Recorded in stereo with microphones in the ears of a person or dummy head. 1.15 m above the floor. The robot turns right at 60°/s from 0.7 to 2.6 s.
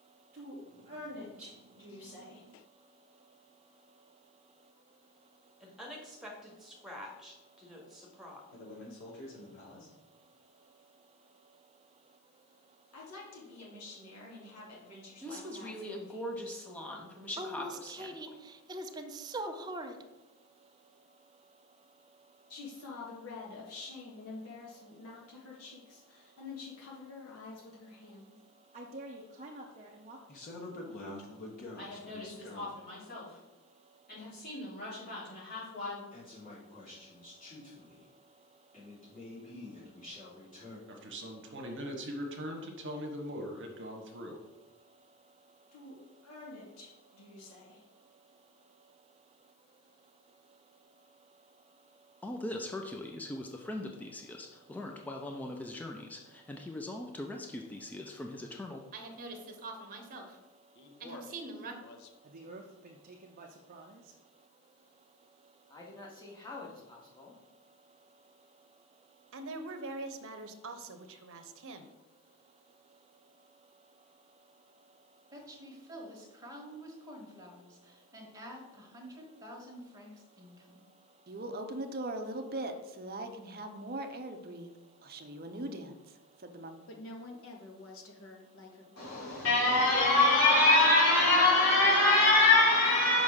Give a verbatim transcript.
To earn it, do you say? An unexpected scratch denotes surprise. Are the women soldiers in the palace? I'd like to be a missionary and have adventures. This like was that. Really a gorgeous salon from a Chicago oh, Miss Katie, it has been so horrid. She saw the red of shame and embarrassment mount to her cheeks, and then she covered her eyes with her hands. I dare you, climb up there and walk. He sat up at last with a gasp. I have noticed this often myself, and have seen them rush about in a half-wild... Answer my questions truthfully, and it may be that we shall return. After some twenty minutes, he returned to tell me the motor had gone through. To earn it, do you say? All this Hercules, who was the friend of Theseus, learnt while on one of his journeys, and he resolved to rescue Theseus from his eternal... I have noticed this often myself, and have seen them run... Had the earth been taken by surprise? I do not see how it is possible. And there were various matters also which harassed him. Fetch me Phyllis crowned with cornflowers, and add a hundred thousand francs income. You will open the door a little bit so that I can have more air to breathe. I'll show you a new dance, said the monk. But no one ever was to her like her.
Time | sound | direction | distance
0.3 | a woman speaking | 45° right | 2.5 m
5.6 | a woman speaking | centre (ahead or behind) | 1.5 m
8.5 | a man speaking | 65° left (ahead or behind) | 3 m
12.9 | a woman speaking | 80° left | 2.5 m
15.2 | a woman speaking | 5° left (ahead or behind) | 1.4 m
17.4 | a woman speaking | 20° right (ahead or behind) | 0.6 m
22.5 | a woman speaking | 70° left (ahead or behind) | 1.4 m
28.7 | a woman speaking | 30° right (ahead or behind) | 0.6 m
30.3 | a man speaking | 40° left (ahead or behind) | 1.1 m
31.8 | a woman speaking | 50° left (ahead or behind) | 3.5 m
36.1 | a man speaking | 40° left (ahead or behind) | 3.5 m
40.9 | a man speaking | 50° right (ahead or behind) | 0.9 m
45.7 | a woman speaking | 75° left (ahead or behind) | 1.9 m
52.2 | a man speaking | 10° left (ahead or behind) | 0.6 m
58.9 | a woman speaking | 50° right (ahead or behind) | 1.1 m
60.8 | a man speaking | 60° left (ahead or behind) | 1.3 m
62.2 | a man speaking | 40° right (ahead or behind) | 0.5 m
65.7 | a man speaking | 20° left (ahead or behind) | 1.4 m
69.3 | a woman speaking | 60° right (ahead or behind) | 0.8 m
75.3 | a woman speaking | 20° right (ahead or behind) | 1.2 m
81.3 | a woman speaking | 50° right (ahead or behind) | 0.6 m
86.9 | a woman speaking | 65° left (ahead or behind) | 1.4 m
89.0 | an alarm | 60° left (ahead or behind) | 3.5 m